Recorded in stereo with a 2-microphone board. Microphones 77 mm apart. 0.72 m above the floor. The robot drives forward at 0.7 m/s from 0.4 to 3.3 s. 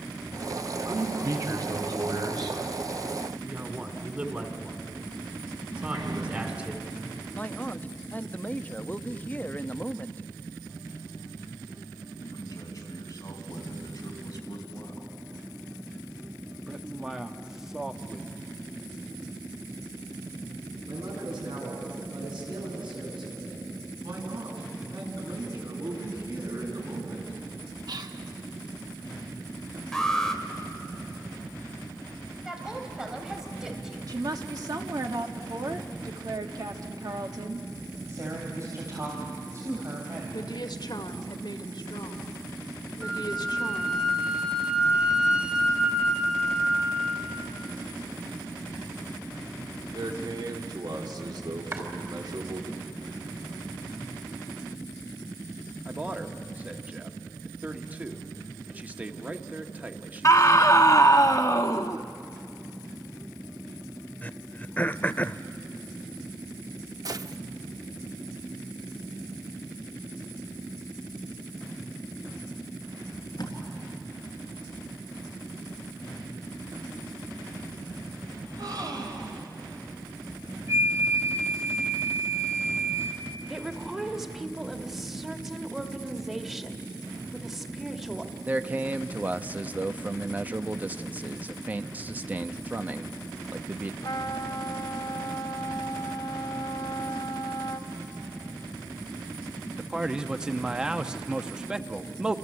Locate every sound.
0.8 s a man speaking: 45° right (ahead or behind), 4 m; by 2.6 s 60° right (ahead or behind), 3 m
3.4 s a man speaking: 20° right (ahead or behind), 2.5 m
5.7 s a sliding door: 60° right (ahead or behind), 2.5 m
7.3 s a man speaking: 20° left (ahead or behind), 0.6 m
12.2 s a man speaking: 45° left (ahead or behind), 4.5 m
16.7 s a man speaking: 5° right (ahead or behind), 1.2 m
20.9 s a man speaking: 85° right, 9 m
24.0 s a man speaking: 70° right (ahead or behind), 7.5 m
27.9 s whispering: 60° right (ahead or behind), 1.3 m
29.9 s an alarm: 5° left (ahead or behind), 1.7 m
32.5 s a woman speaking: 10° right (ahead or behind), 3 m
34.1 s a woman speaking: 50° right (ahead or behind), 1.5 m
38.1 s a woman speaking: 40° right (ahead or behind), 3.5 m
40.3 s a woman speaking: 65° left (ahead or behind), 2 m
43.0 s a flute: 10° right (ahead or behind), 2.5 m
49.9 s a man speaking: 60° right (ahead or behind), 2 m
51.7 s chopping: 40° right (ahead or behind), 2.5 m
55.9 s a man speaking: 20° right (ahead or behind), 1.3 m
60.2 s a scream: 45° left (ahead or behind), 1.0 m
64.2 s throat clearing: 20° left (ahead or behind), 0.5 m
67.0 s a gunshot: 50° right (ahead or behind), 0.7 m
73.4 s tape being pulled: 55° left (ahead or behind), 3.5 m
78.4 s a gasp: 60° right (ahead or behind), 3 m
80.7 s a flute: 40° right (ahead or behind), 3 m
83.5 s a woman speaking: 5° right (ahead or behind), 1.7 m
88.5 s a man speaking: 20° right (ahead or behind), 0.7 m
94.0 s a trumpet: 65° left (ahead or behind), 1.5 m
99.8 s a man speaking: 10° right (ahead or behind), 0.8 m